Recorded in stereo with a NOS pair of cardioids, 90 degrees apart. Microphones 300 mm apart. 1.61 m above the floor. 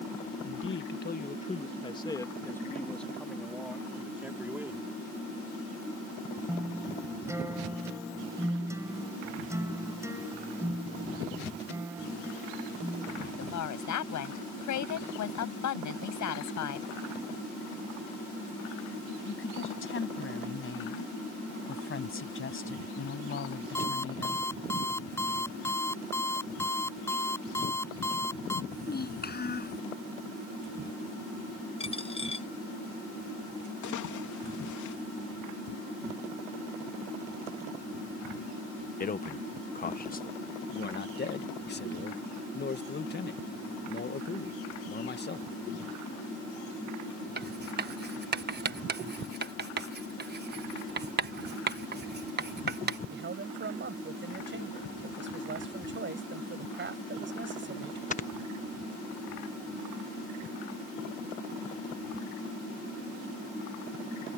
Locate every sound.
0.4 s a man speaking: 45° left; by 5.0 s 10° right
6.5 s a guitar: 10° right
13.4 s a woman speaking: 65° left
19.2 s a woman speaking: 40° left
23.8 s an alarm clock: 10° left
28.7 s a child speaking: 30° left
31.8 s a dropped coin: 20° left
33.8 s a splash: 70° left
39.0 s a man speaking: 30° left
40.7 s a man speaking: 35° left
47.4 s writing: 35° right
53.1 s a man speaking: 40° right
58.1 s snoring: 25° left